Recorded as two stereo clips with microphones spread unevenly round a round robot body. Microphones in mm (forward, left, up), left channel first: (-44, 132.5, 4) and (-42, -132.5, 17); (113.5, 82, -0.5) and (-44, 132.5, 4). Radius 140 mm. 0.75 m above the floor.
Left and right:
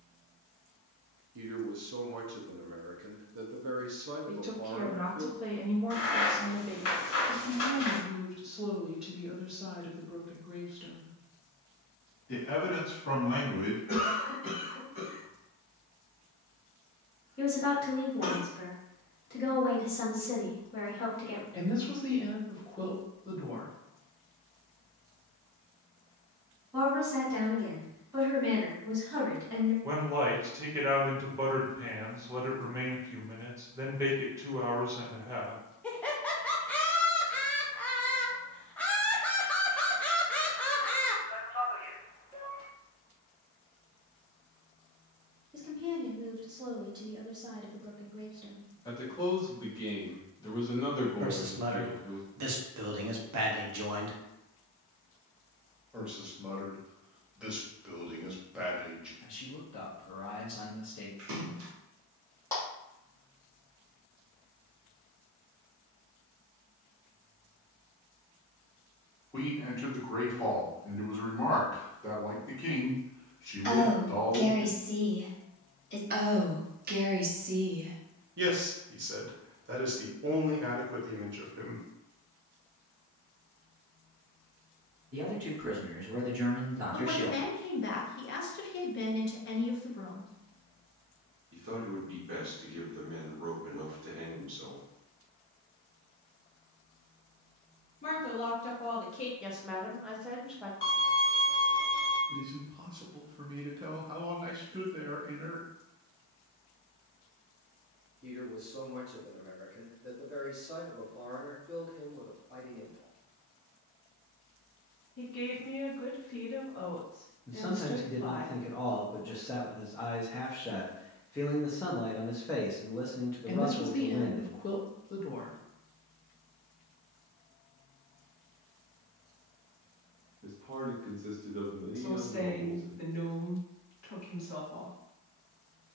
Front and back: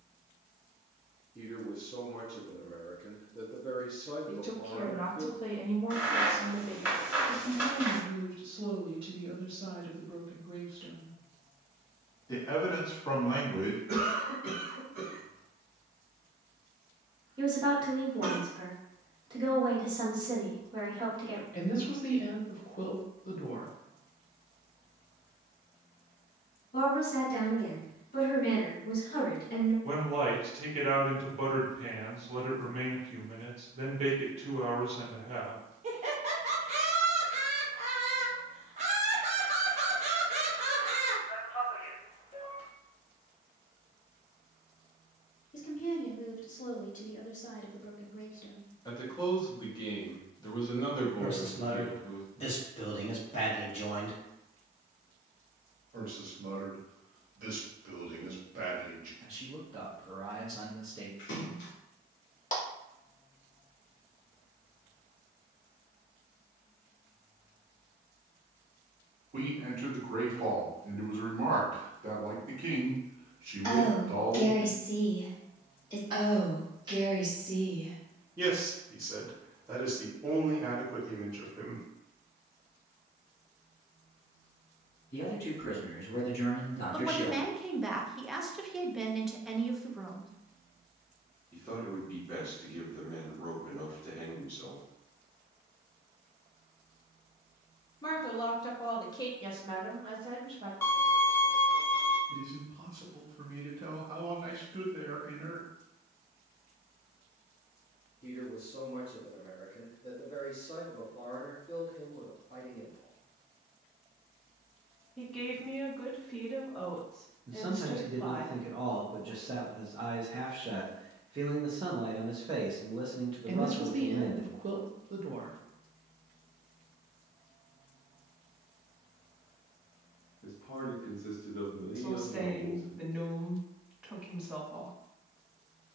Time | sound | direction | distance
1.4 | a man speaking | 90° right | 0.6 m
4.3 | a woman speaking | 40° right | 1.1 m
5.9 | a crack | 80° left | 1.4 m
7.3 | a woman speaking | straight behind | 0.9 m
12.3 | a man speaking | 45° left | 1.4 m
13.9 | a cough | 160° right | 1.0 m
17.4 | a woman speaking | 115° left | 1.2 m
21.5 | a woman speaking | 15° left | 1.1 m
26.7 | a woman speaking | 10° right | 1.7 m
29.8 | a man speaking | 165° right | 0.9 m
35.8 | laughter | 170° left | 0.7 m
41.3 | a man speaking | 25° left | 1.3 m
45.5 | a woman speaking | 15° right | 0.7 m
48.9 | a man speaking | 25° left | 0.9 m
51.2 | a man speaking | 75° right | 0.7 m
55.9 | a man speaking | straight behind | 1.0 m
59.2 | a man speaking | 95° left | 0.8 m
61.2 | a splash | 45° right | 0.5 m
62.5 | a clap | 10° left | 0.8 m
69.3 | a man speaking | 160° left | 1.0 m
73.6 | a woman speaking | 55° left | 1.4 m
76.1 | a woman speaking | 135° right | 0.6 m
78.4 | a man speaking | 125° right | 0.9 m
85.1 | a man speaking | 25° right | 1.7 m
86.9 | a woman speaking | 75° left | 0.6 m
91.5 | a man speaking | 90° right | 1.1 m
98.0 | a woman speaking | 40° left | 0.9 m
99.4 | a woman speaking | straight behind | 0.7 m
100.8 | a violin | 40° left | 0.5 m
102.3 | a man speaking | 150° right | 0.6 m
108.2 | a man speaking | 15° right | 1.6 m
115.2 | a woman speaking | 65° left | 0.6 m
117.5 | a man speaking | 150° left | 0.6 m
123.5 | a woman speaking | 130° left | 0.7 m
130.4 | a man speaking | 30° right | 0.9 m
131.9 | a woman speaking | 75° left | 1.6 m